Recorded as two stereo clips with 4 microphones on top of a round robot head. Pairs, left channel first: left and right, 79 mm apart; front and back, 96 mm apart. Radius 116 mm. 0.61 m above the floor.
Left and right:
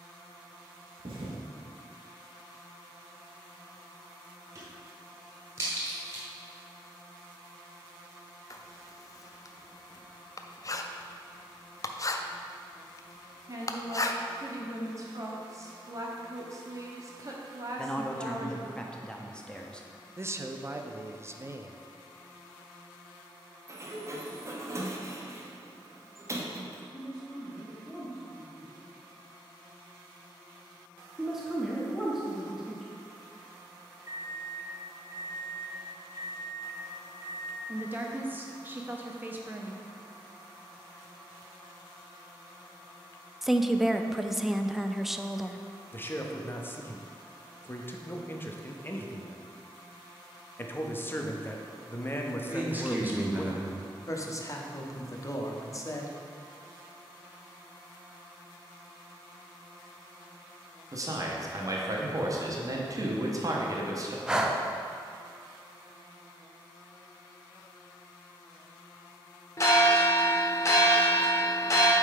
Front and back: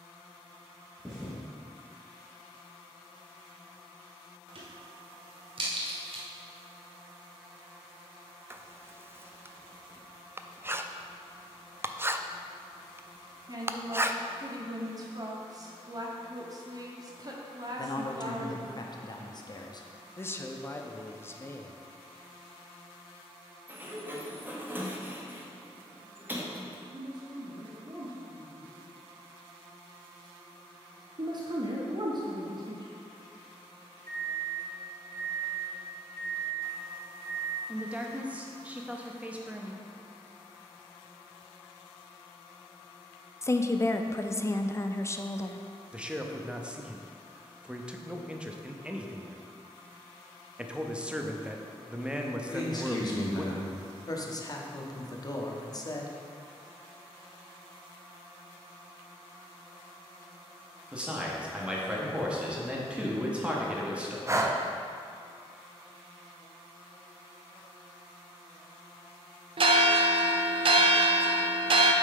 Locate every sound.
1.0 s a thud: 90° right, 1.2 m
4.5 s a crack: 150° right, 1.1 m
8.5 s writing: 120° left, 0.5 m
13.5 s a woman speaking: 135° right, 1.1 m
17.8 s a man speaking: 15° left, 0.9 m
20.2 s a man speaking: 50° right, 0.6 m
23.7 s a sliding door: 120° right, 1.0 m
26.9 s a man speaking: 160° left, 1.1 m
31.2 s a man speaking: 175° right, 0.8 m
34.1 s a microwave: 50° right, 1.2 m
37.7 s a woman speaking: 120° right, 0.7 m
43.4 s a woman speaking: 5° right, 0.6 m
45.9 s a man speaking: 115° left, 0.8 m
52.5 s a man speaking: 25° right, 1.6 m
54.1 s a man speaking: 45° left, 1.0 m
60.9 s a man speaking: 105° right, 1.1 m
64.3 s breathing: 160° right, 0.7 m
69.6 s a bell: 150° left, 0.5 m